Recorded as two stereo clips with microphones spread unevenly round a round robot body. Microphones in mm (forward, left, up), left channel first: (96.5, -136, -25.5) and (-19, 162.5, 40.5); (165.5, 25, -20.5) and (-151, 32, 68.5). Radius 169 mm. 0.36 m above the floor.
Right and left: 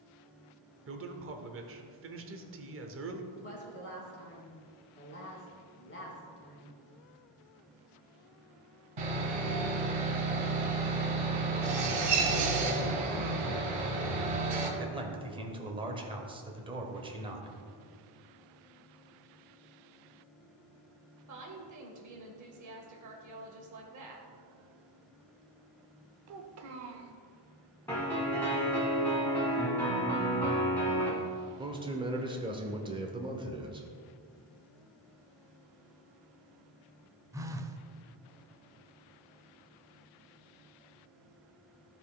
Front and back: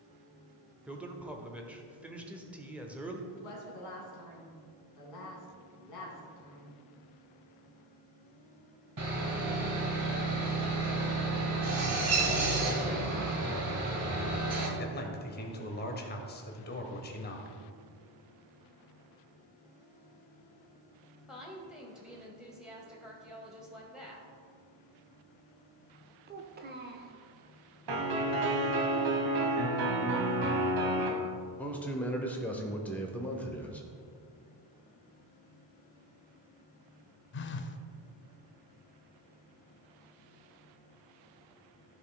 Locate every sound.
0.9 s a man speaking: 70° left, 1.0 m
3.3 s a woman speaking: 15° right, 3 m
9.0 s sawing: 130° left, 2 m
14.8 s a man speaking: 30° left, 1.4 m
21.3 s a woman speaking: 80° left, 1.9 m
26.3 s a child speaking: 115° left, 0.9 m
27.9 s a piano: 150° right, 1.4 m
31.6 s a man speaking: 30° left, 0.9 m
37.3 s a phone buzzing: 25° left, 0.5 m